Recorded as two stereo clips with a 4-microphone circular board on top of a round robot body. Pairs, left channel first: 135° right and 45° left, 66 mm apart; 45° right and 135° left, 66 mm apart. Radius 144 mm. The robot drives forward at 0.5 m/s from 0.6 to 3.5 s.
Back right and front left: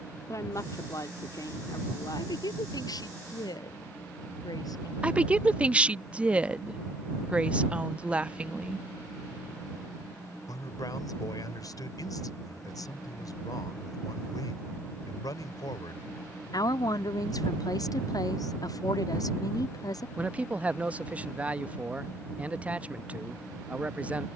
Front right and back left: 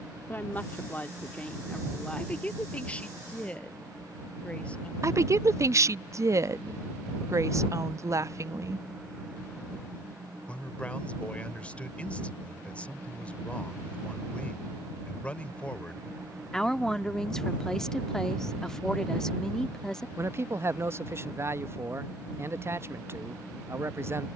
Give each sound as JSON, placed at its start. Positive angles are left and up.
{"t": 0.3, "sound": "a woman speaking", "azimuth_deg": -105}
{"t": 2.2, "sound": "a woman speaking", "azimuth_deg": -115}
{"t": 5.0, "sound": "a woman speaking", "azimuth_deg": 115}
{"t": 10.5, "sound": "a man speaking", "azimuth_deg": -115}
{"t": 16.5, "sound": "a woman speaking", "azimuth_deg": -125}
{"t": 20.2, "sound": "a man speaking", "azimuth_deg": 110}